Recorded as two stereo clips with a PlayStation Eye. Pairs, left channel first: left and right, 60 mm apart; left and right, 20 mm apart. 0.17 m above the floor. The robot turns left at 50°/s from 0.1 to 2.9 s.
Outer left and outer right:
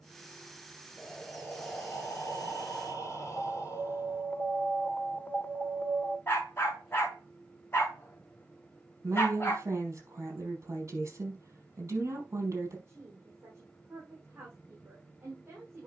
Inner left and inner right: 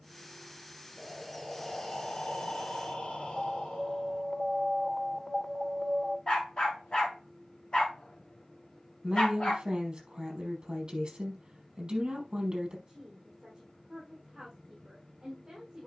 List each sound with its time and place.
1.0 s breathing: 160° left, 4.5 m; by 4.2 s 60° left, 4.5 m
3.4 s an alarm: 30° left (ahead or behind), 0.7 m
6.3 s a dog barking: 40° left (ahead or behind), 2.5 m
9.0 s a woman speaking: 50° right (ahead or behind), 4.5 m
12.9 s a woman speaking: 35° right (ahead or behind), 5.5 m